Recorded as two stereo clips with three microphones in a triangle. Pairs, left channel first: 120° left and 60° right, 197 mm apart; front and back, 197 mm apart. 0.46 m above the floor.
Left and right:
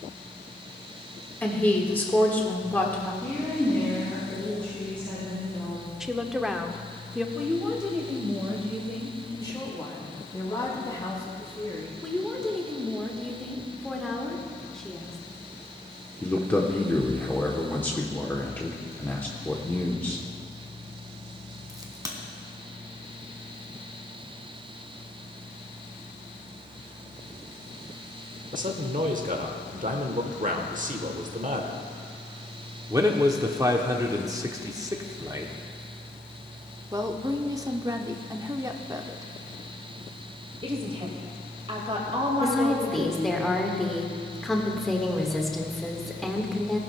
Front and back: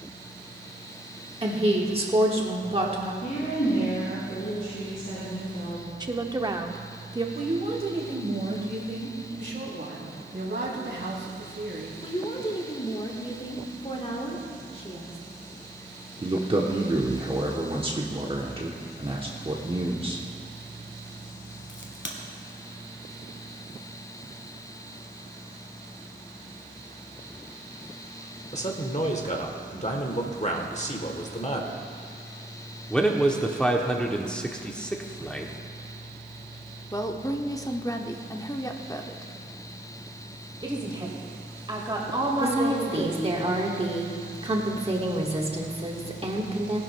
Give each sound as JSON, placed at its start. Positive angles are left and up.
{"t": 1.4, "sound": "a woman speaking", "azimuth_deg": -170, "distance_m": 1.4}
{"t": 3.2, "sound": "a woman speaking", "azimuth_deg": 40, "distance_m": 4.5}
{"t": 6.0, "sound": "a woman speaking", "azimuth_deg": -145, "distance_m": 0.8}
{"t": 7.3, "sound": "a woman speaking", "azimuth_deg": -145, "distance_m": 1.5}
{"t": 9.3, "sound": "a woman speaking", "azimuth_deg": -170, "distance_m": 3.0}
{"t": 12.0, "sound": "a woman speaking", "azimuth_deg": 35, "distance_m": 1.4}
{"t": 16.2, "sound": "a man speaking", "azimuth_deg": -170, "distance_m": 1.1}
{"t": 21.7, "sound": "a crack", "azimuth_deg": 15, "distance_m": 1.7}
{"t": 28.5, "sound": "a man speaking", "azimuth_deg": -35, "distance_m": 1.3}
{"t": 32.9, "sound": "a man speaking", "azimuth_deg": -75, "distance_m": 0.9}
{"t": 36.9, "sound": "a woman speaking", "azimuth_deg": -30, "distance_m": 0.7}
{"t": 40.6, "sound": "a woman speaking", "azimuth_deg": -115, "distance_m": 2.0}
{"t": 42.4, "sound": "a woman speaking", "azimuth_deg": -150, "distance_m": 1.5}